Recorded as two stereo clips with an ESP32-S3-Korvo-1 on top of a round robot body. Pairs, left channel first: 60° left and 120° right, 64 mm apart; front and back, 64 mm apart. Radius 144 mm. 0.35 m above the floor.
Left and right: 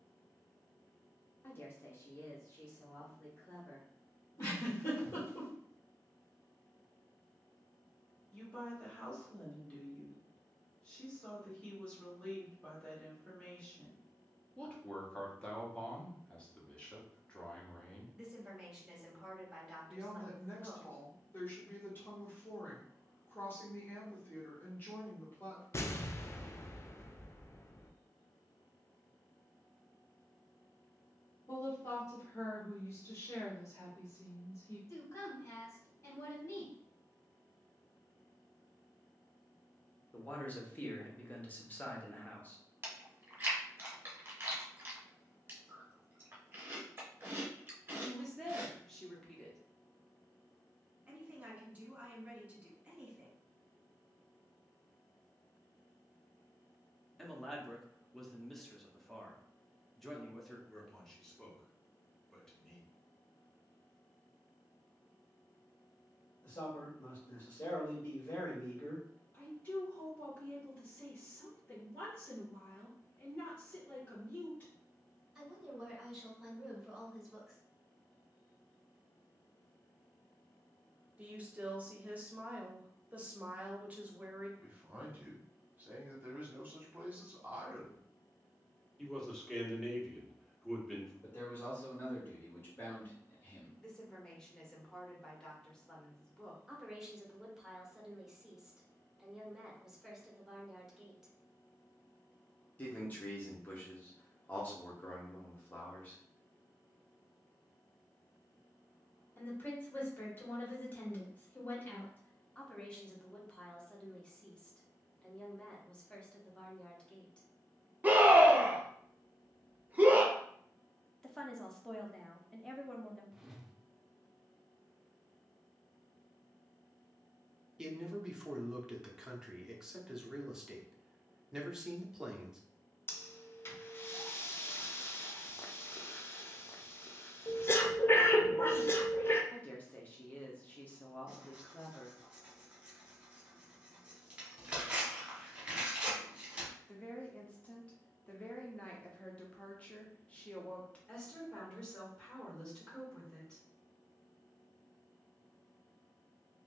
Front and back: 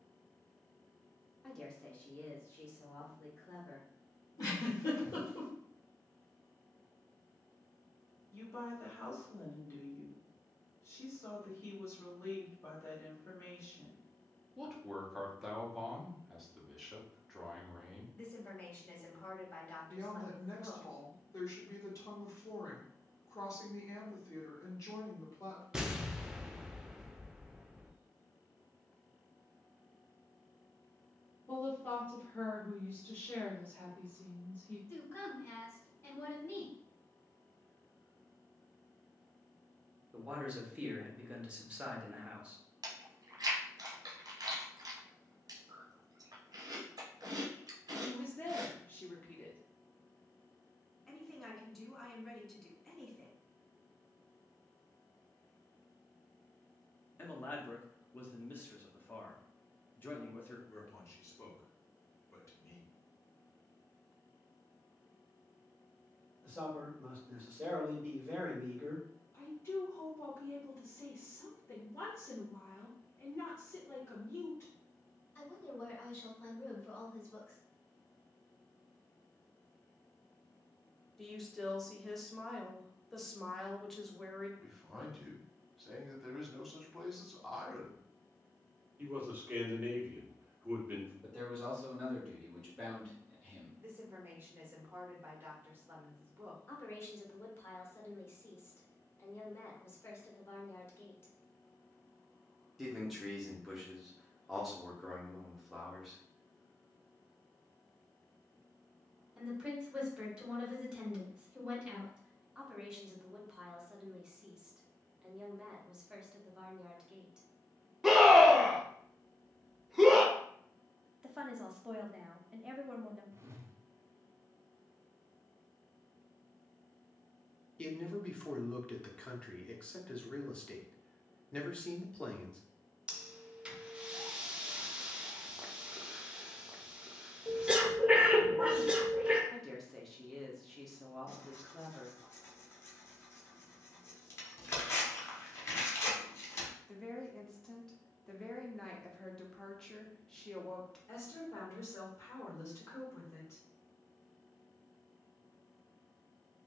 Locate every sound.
1.4 s a woman speaking: 85° left, 1.1 m; by 3.9 s 10° left, 1.9 m
4.4 s a giggle: 15° left, 1.9 m
8.3 s a woman speaking: 5° right, 1.8 m
14.6 s a man speaking: 95° left, 1.2 m
18.1 s a woman speaking: 45° right, 1.9 m
19.9 s a woman speaking: 10° left, 2.0 m
25.7 s an explosion: 100° left, 0.5 m
31.5 s a woman speaking: 50° left, 1.2 m
34.9 s a woman speaking: 40° left, 1.8 m
40.1 s a man speaking: 115° left, 1.2 m
42.8 s chewing: 175° right, 0.8 m
47.9 s a woman speaking: 20° right, 1.0 m
51.1 s a woman speaking: 80° right, 1.6 m
57.2 s a man speaking: 25° right, 1.0 m
60.7 s a man speaking: 20° right, 1.5 m
66.4 s a man speaking: 90° left, 1.5 m
69.3 s a woman speaking: 15° left, 1.5 m
75.3 s a woman speaking: 40° right, 2 m
81.2 s a woman speaking: 85° right, 1.1 m
84.6 s a man speaking: 85° right, 1.3 m
89.0 s a man speaking: 135° left, 1.5 m
91.2 s a man speaking: 75° left, 1.7 m
93.8 s a woman speaking: 135° left, 1.5 m
96.7 s a woman speaking: 40° right, 1.3 m
102.8 s a man speaking: 90° left, 1.0 m
109.4 s a woman speaking: 105° left, 1.6 m
112.5 s a woman speaking: 115° left, 1.0 m
118.0 s a scream: 95° right, 0.9 m
121.2 s a woman speaking: 125° left, 0.9 m
123.3 s a whoosh: 160° left, 0.6 m
127.8 s a man speaking: 50° right, 0.9 m
133.1 s breathing: 110° left, 0.6 m
139.5 s a woman speaking: 85° left, 0.9 m
141.3 s tearing paper: 50° right, 0.9 m
146.9 s a woman speaking: 65° left, 0.8 m
151.1 s a woman speaking: 10° right, 2.0 m